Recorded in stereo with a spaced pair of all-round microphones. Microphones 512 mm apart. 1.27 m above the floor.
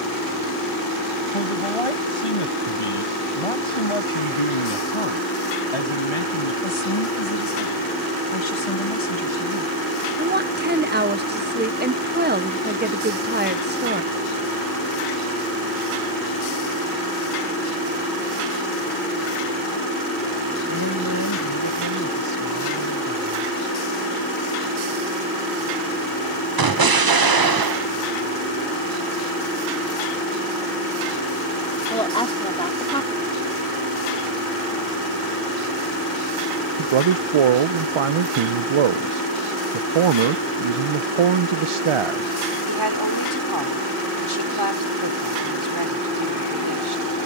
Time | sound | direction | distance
1.3 | a man speaking | 85° left | ?
6.6 | a woman speaking | 60° left (ahead or behind) | ?
10.2 | a woman speaking | 20° right (ahead or behind) | ?
20.7 | a woman speaking | 45° left (ahead or behind) | ?
26.6 | an explosion | 45° right (ahead or behind) | ?
31.9 | a woman speaking | 10° left (ahead or behind) | ?
36.8 | a man speaking | 70° right (ahead or behind) | ?
42.7 | a woman speaking | 45° right (ahead or behind) | ?